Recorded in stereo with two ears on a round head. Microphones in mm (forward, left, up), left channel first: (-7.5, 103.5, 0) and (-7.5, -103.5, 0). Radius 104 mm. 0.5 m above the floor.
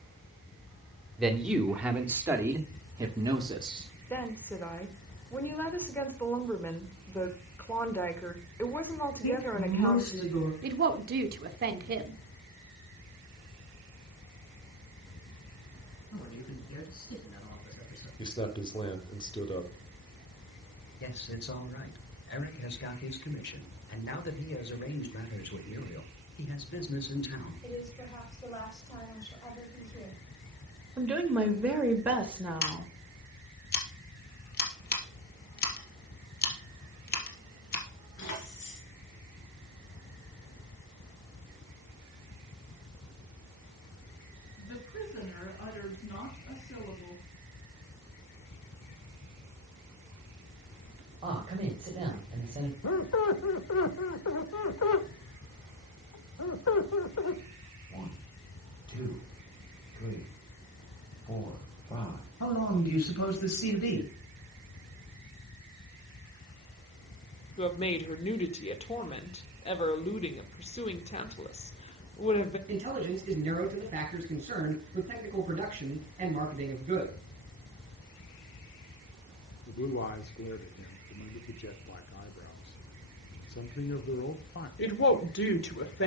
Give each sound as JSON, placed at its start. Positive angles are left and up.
{"t": 1.2, "sound": "a man speaking", "side_deg": 0, "distance_m": 1.6}
{"t": 4.1, "sound": "a woman speaking", "side_deg": 10, "distance_m": 1.9}
{"t": 9.2, "sound": "a woman speaking", "side_deg": 70, "distance_m": 4.0}
{"t": 10.6, "sound": "a woman speaking", "side_deg": -40, "distance_m": 1.2}
{"t": 16.1, "sound": "a man speaking", "side_deg": 65, "distance_m": 7.5}
{"t": 18.2, "sound": "a man speaking", "side_deg": 20, "distance_m": 1.8}
{"t": 21.0, "sound": "a man speaking", "side_deg": 50, "distance_m": 2.0}
{"t": 27.6, "sound": "a woman speaking", "side_deg": 15, "distance_m": 2.5}
{"t": 31.0, "sound": "a woman speaking", "side_deg": -5, "distance_m": 1.9}
{"t": 32.6, "sound": "scissors", "side_deg": 45, "distance_m": 2.5}
{"t": 38.2, "sound": "keys jangling", "side_deg": 80, "distance_m": 5.0}
{"t": 44.6, "sound": "a woman speaking", "side_deg": 50, "distance_m": 6.5}
{"t": 51.2, "sound": "a man speaking", "side_deg": -25, "distance_m": 3.0}
{"t": 52.8, "sound": "a squeak", "side_deg": 65, "distance_m": 0.8}
{"t": 57.9, "sound": "a man speaking", "side_deg": 20, "distance_m": 3.0}
{"t": 62.4, "sound": "a man speaking", "side_deg": 70, "distance_m": 3.0}
{"t": 67.6, "sound": "a woman speaking", "side_deg": 25, "distance_m": 1.2}
{"t": 72.7, "sound": "a man speaking", "side_deg": -30, "distance_m": 4.5}
{"t": 79.7, "sound": "a man speaking", "side_deg": 45, "distance_m": 1.0}
{"t": 84.8, "sound": "a woman speaking", "side_deg": 50, "distance_m": 1.6}